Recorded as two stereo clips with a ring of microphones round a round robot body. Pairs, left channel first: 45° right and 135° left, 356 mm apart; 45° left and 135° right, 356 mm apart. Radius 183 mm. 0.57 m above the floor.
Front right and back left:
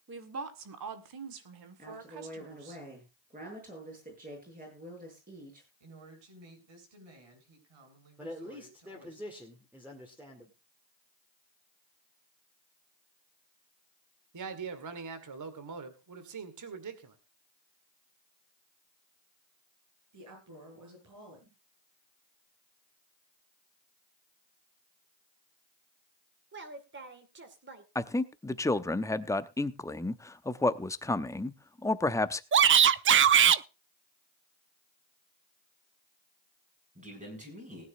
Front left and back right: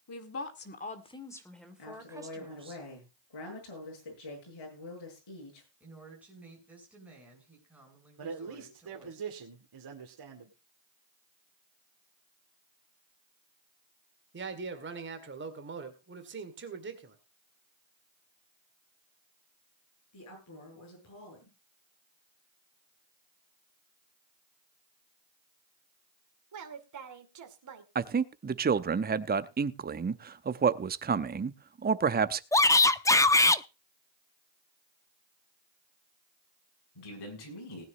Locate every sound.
0.1 s a woman speaking: 80° left, 1.9 m; by 2.8 s 150° left, 3.5 m
1.8 s a woman speaking: 65° left, 9 m
5.8 s a woman speaking: 140° left, 7 m
8.2 s a man speaking: 140° right, 2 m
14.3 s a man speaking: 170° left, 2 m
20.1 s a woman speaking: 90° left, 9 m
26.5 s a woman speaking: 170° right, 2.5 m
27.9 s a man speaking: 115° right, 0.7 m
32.5 s a shout: 120° left, 0.6 m
37.0 s a man speaking: 65° left, 7 m